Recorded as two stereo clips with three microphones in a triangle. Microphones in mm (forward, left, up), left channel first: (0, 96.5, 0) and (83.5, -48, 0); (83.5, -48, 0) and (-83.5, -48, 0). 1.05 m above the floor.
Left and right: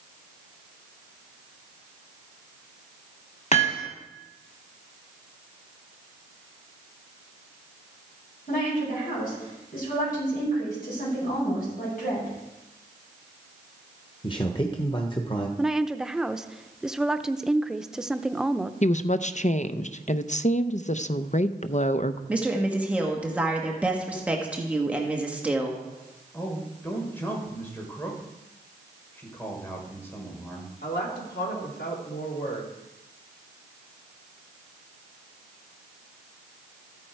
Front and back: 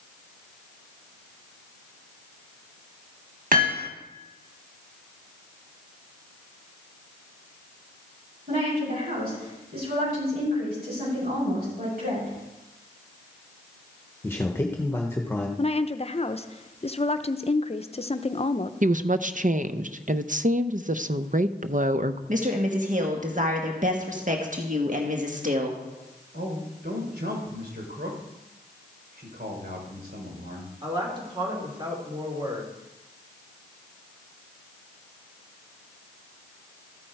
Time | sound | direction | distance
3.5 | hammering | 160° left | 2 m
8.5 | a woman speaking | 155° left | 6.5 m
14.2 | a man speaking | 70° left | 1.0 m
15.6 | a woman speaking | 25° left | 0.6 m
18.8 | a woman speaking | 155° left | 0.6 m
22.3 | a woman speaking | 140° right | 1.5 m
26.3 | a man speaking | 165° right | 3.5 m
30.8 | a woman speaking | 120° left | 3.5 m